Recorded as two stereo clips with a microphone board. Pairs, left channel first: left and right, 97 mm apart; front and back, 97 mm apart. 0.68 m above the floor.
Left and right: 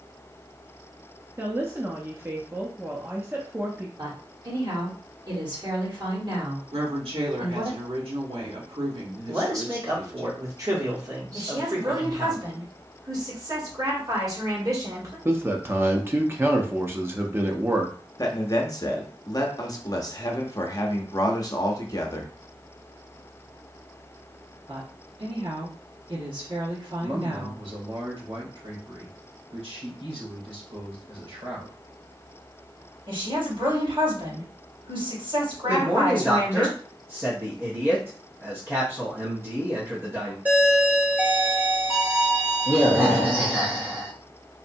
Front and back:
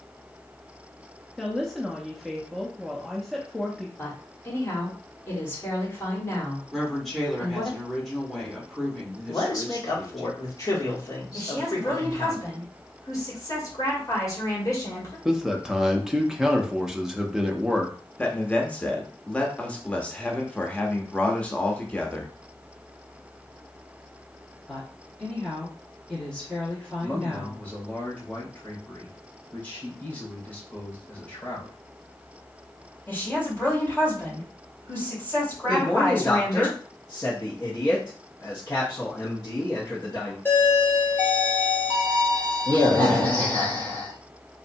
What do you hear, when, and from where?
1.4 s a woman speaking: 85° right, 0.6 m
4.0 s a woman speaking: 60° right, 2 m
6.7 s a woman speaking: 90° right, 1.5 m
9.3 s a man speaking: 40° right, 1.6 m
11.3 s a woman speaking: 45° right, 1.9 m
15.2 s a man speaking: 100° right, 0.7 m
18.2 s a man speaking: 70° left, 0.8 m
24.7 s a woman speaking: 80° right, 1.4 m
27.0 s a man speaking: 70° right, 2.5 m
33.1 s a woman speaking: 70° right, 3 m
35.7 s a man speaking: 35° right, 1.4 m
40.5 s a doorbell: 40° right, 1.4 m